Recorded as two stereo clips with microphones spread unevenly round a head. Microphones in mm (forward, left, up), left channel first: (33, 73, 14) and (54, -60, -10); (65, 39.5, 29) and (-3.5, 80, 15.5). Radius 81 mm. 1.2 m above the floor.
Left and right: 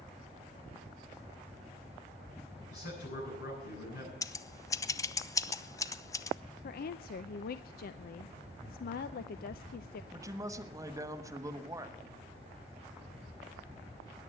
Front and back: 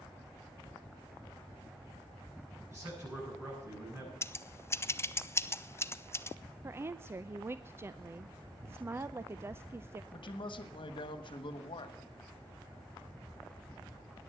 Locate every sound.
2.7 s a man speaking: 90° left, 8 m
4.2 s scissors: 30° left, 0.7 m
6.6 s a woman speaking: 85° left, 0.5 m
10.1 s a man speaking: 15° right, 1.4 m